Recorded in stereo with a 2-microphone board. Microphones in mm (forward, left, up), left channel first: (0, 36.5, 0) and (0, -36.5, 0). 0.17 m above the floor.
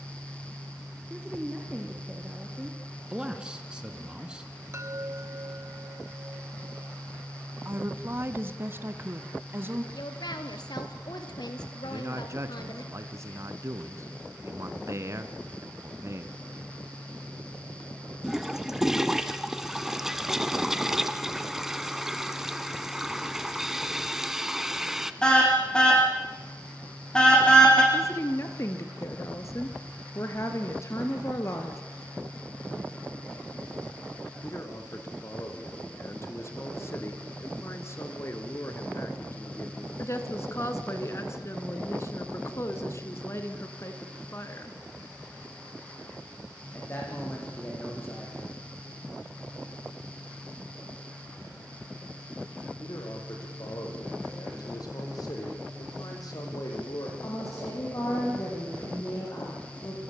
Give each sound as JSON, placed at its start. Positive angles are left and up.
{"t": 1.1, "sound": "a woman speaking", "side_deg": -15, "distance_m": 3.0}
{"t": 3.1, "sound": "a man speaking", "side_deg": -10, "distance_m": 2.5}
{"t": 4.7, "sound": "a chime", "side_deg": -40, "distance_m": 0.8}
{"t": 7.7, "sound": "a woman speaking", "side_deg": -30, "distance_m": 1.5}
{"t": 9.9, "sound": "a woman speaking", "side_deg": 70, "distance_m": 2.5}
{"t": 11.8, "sound": "a man speaking", "side_deg": -40, "distance_m": 1.5}
{"t": 18.2, "sound": "a toilet flushing", "side_deg": -5, "distance_m": 1.1}
{"t": 25.2, "sound": "a car horn", "side_deg": 10, "distance_m": 6.5}
{"t": 27.9, "sound": "a woman speaking", "side_deg": 40, "distance_m": 3.0}
{"t": 34.4, "sound": "a man speaking", "side_deg": 35, "distance_m": 3.0}
{"t": 40.0, "sound": "a woman speaking", "side_deg": 40, "distance_m": 2.5}
{"t": 46.7, "sound": "a man speaking", "side_deg": 30, "distance_m": 9.5}
{"t": 52.8, "sound": "a man speaking", "side_deg": 55, "distance_m": 6.5}
{"t": 57.2, "sound": "a woman speaking", "side_deg": 45, "distance_m": 8.5}